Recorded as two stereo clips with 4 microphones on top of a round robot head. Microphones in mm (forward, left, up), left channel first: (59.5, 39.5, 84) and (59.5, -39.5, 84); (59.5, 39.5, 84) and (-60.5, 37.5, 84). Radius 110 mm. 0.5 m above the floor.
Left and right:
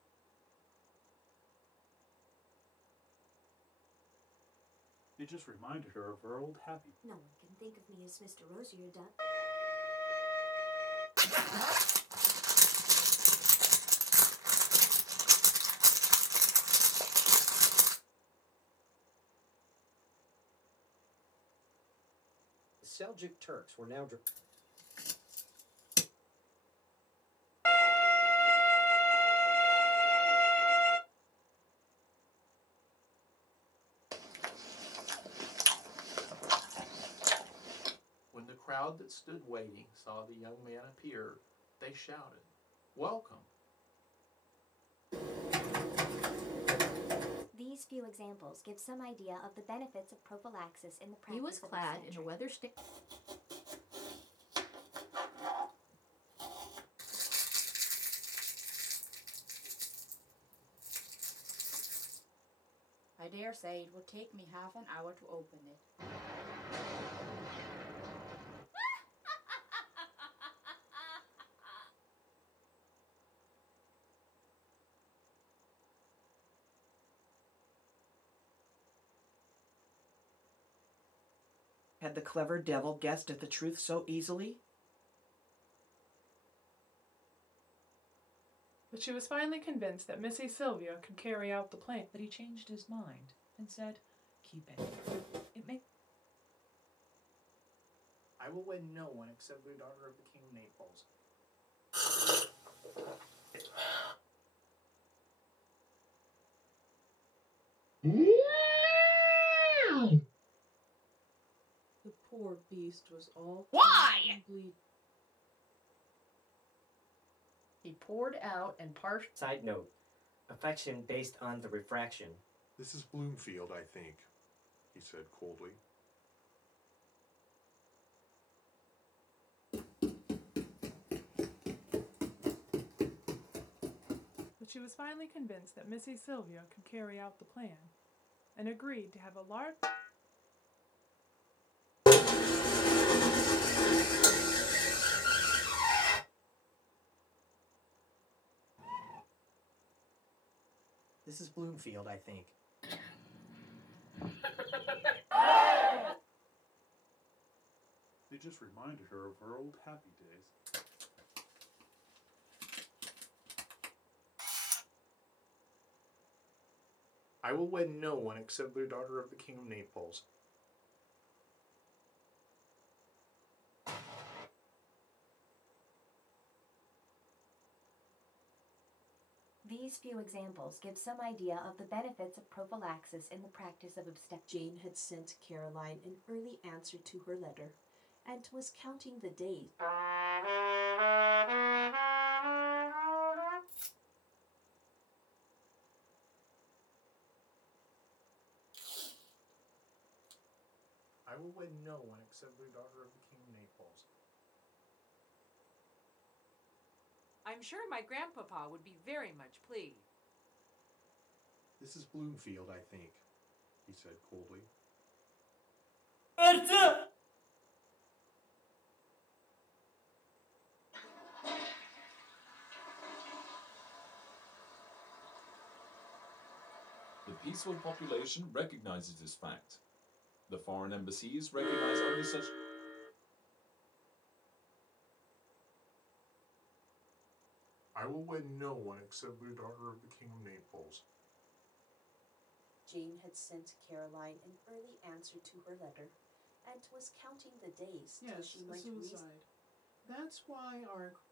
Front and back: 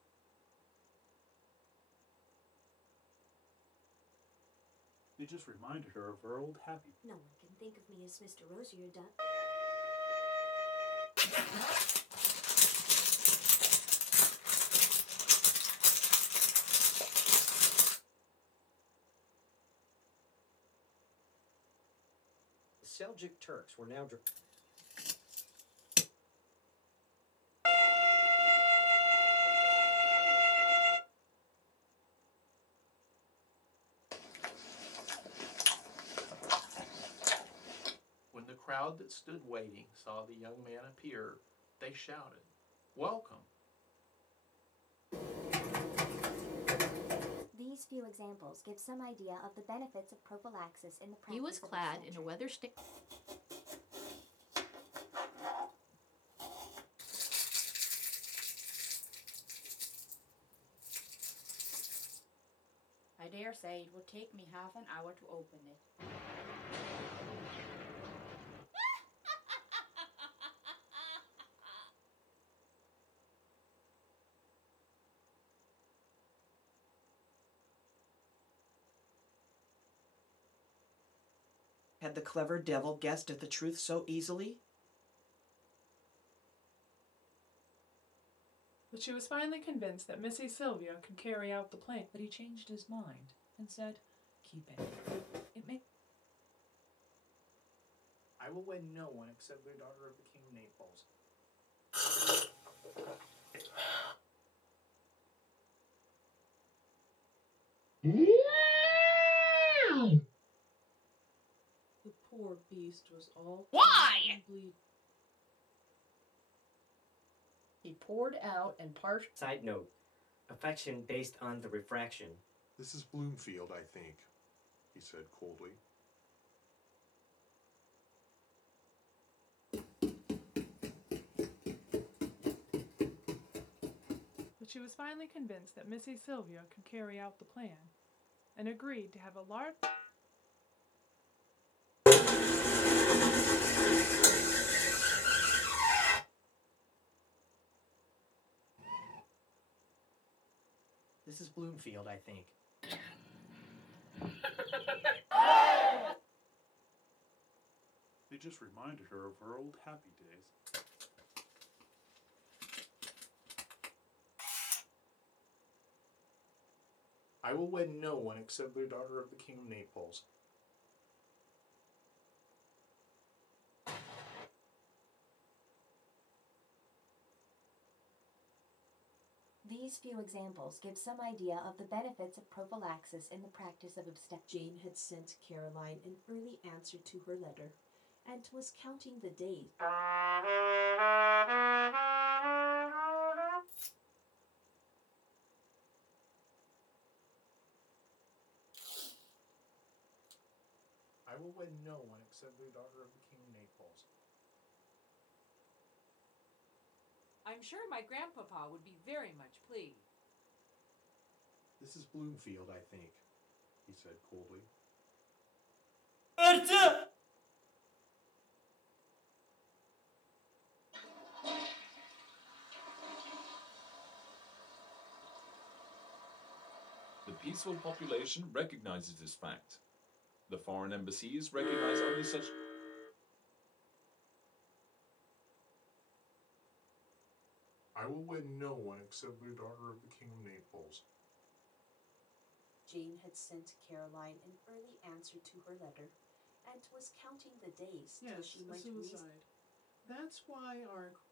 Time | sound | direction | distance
5.2 | a man speaking | 175° right | 1.5 m
7.0 | a woman speaking | 65° right | 2 m
9.2 | a violin | 120° left | 1.3 m
11.2 | a zipper | 45° right | 0.5 m
22.8 | a man speaking | 80° right | 2 m
24.3 | scissors | 100° left | 1.4 m
27.6 | a violin | 55° left | 1.5 m
34.1 | chewing | 55° right | 0.7 m
38.3 | a man speaking | 80° left | 1.3 m
45.1 | typing on a keyboard | 100° right | 1.6 m
47.5 | a woman speaking | straight behind | 0.7 m
51.3 | a woman speaking | 100° left | 0.8 m
52.8 | chopping | 120° right | 0.5 m
57.0 | crumpling | 50° right | 2 m
63.2 | a woman speaking | 70° right | 1.1 m
66.0 | an explosion | 70° right | 1.2 m
68.7 | a giggle | 155° left | 0.5 m
82.0 | a man speaking | 80° right | 1.0 m
88.9 | a woman speaking | 20° right | 1.2 m
92.1 | a woman speaking | 20° left | 1.3 m
94.8 | crumpling | 100° right | 0.6 m
98.4 | a man speaking | 65° right | 1.9 m
101.9 | a gasp | 100° right | 1.5 m
108.0 | a scream | 95° right | 1.8 m
112.0 | a woman speaking | 50° right | 2.5 m
113.7 | a shout | 85° right | 1.1 m
117.8 | a woman speaking | 160° left | 1.0 m
119.4 | a man speaking | 90° right | 1.7 m
122.8 | a man speaking | 50° left | 1.1 m
129.7 | running footsteps | 95° left | 1.1 m
134.6 | a woman speaking | 70° left | 0.7 m
139.8 | a snare drum | 40° left | 0.5 m
142.1 | a drill | 75° left | 1.0 m
148.8 | a bird | 165° right | 0.8 m
151.3 | a man speaking | 70° right | 1.0 m
152.8 | laughter | 90° left | 1.4 m
155.3 | a shout | 90° right | 0.8 m
158.3 | a man speaking | 85° left | 1.0 m
160.7 | a crack | 80° right | 1.6 m
164.4 | a camera shutter | 70° right | 0.9 m
167.4 | a man speaking | 20° right | 1.1 m
173.9 | an explosion | 65° right | 2.5 m
179.6 | a woman speaking | 155° right | 1.1 m
184.5 | a woman speaking | 5° right | 1.3 m
189.8 | a trumpet | 95° right | 1.8 m
193.7 | keys jangling | 10° right | 1.1 m
198.7 | tape being pulled | 120° right | 0.6 m
201.3 | a man speaking | 50° right | 2.5 m
207.4 | a woman speaking | 5° right | 1.0 m
211.8 | a man speaking | 55° right | 1.0 m
216.4 | a scream | 95° left | 1.0 m
220.9 | a toilet flushing | 145° left | 1.1 m
227.3 | a man speaking | 100° left | 1.1 m
231.6 | an alarm | 70° right | 1.7 m
237.9 | a man speaking | 55° right | 2 m
242.9 | a woman speaking | 60° right | 2 m
248.2 | a woman speaking | 65° right | 1.9 m